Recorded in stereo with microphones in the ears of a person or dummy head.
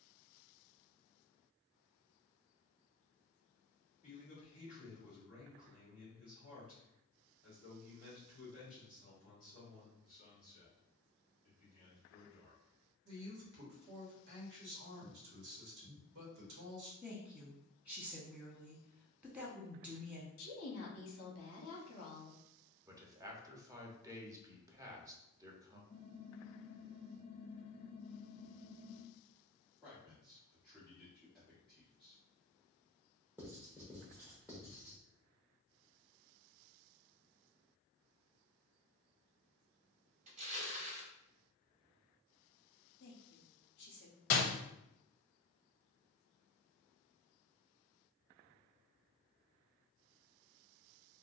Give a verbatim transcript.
Feeling of hatred was rankling in his heart, as though he meant to avenge himself on someone. The sun set. It began to grow dark. The youth put forth anxious arms to assist him, but the tall... Thank you, she said wearily, but that wouldn't do me any... She may not be so bad after all. But if after five days be past, there come... Fragments attributed to Epictetus. Thank you, she said.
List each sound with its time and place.
4.0 s a man speaking: 45° left (ahead or behind), 1.5 m
10.0 s a man speaking: 45° left (ahead or behind), 1.4 m
13.1 s a man speaking: 55° right (ahead or behind), 1.1 m
17.0 s a woman speaking: 5° right (ahead or behind), 1.1 m
20.4 s a woman speaking: 75° left (ahead or behind), 1.1 m
22.9 s a man speaking: 15° right (ahead or behind), 0.7 m
25.9 s typing on a keyboard: 35° left (ahead or behind), 1.0 m
29.8 s a man speaking: 5° left (ahead or behind), 1.1 m
33.4 s writing: 10° right (ahead or behind), 1.0 m
40.3 s crushing: 35° right (ahead or behind), 0.9 m
43.0 s a woman speaking: 55° left (ahead or behind), 0.8 m
44.3 s a door slam: 50° left (ahead or behind), 0.7 m